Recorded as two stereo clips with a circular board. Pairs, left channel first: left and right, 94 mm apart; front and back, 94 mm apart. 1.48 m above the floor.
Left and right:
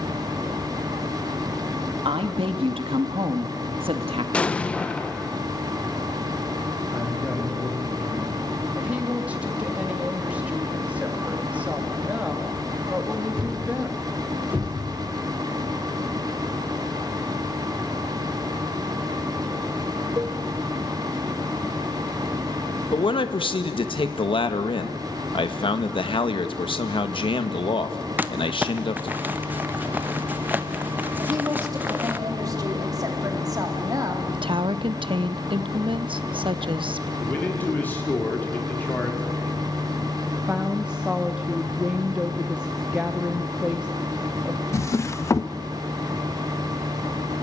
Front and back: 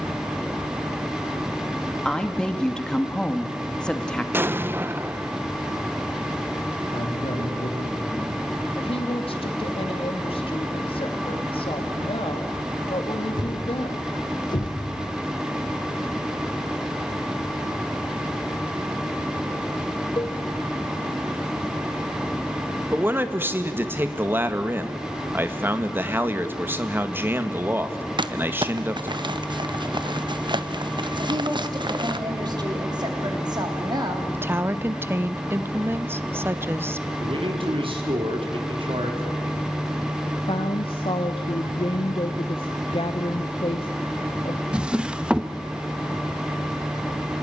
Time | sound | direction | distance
2.0 | a woman speaking | 80° right | 2 m
4.3 | an explosion | 150° left | 0.5 m
6.9 | a man speaking | 10° left | 3.5 m
8.8 | a woman speaking | 15° right | 3 m
13.4 | a thud | 20° right | 1.6 m
20.2 | a cowbell | 40° right | 1.0 m
22.9 | a man speaking | 115° left | 1.7 m
28.2 | crumpling | 160° right | 1.0 m
31.2 | a woman speaking | 140° right | 3.5 m
34.3 | a woman speaking | 115° right | 0.9 m
37.2 | a man speaking | 160° left | 3.5 m
40.3 | a woman speaking | 10° right | 1.3 m
44.7 | a drawer | 110° left | 0.8 m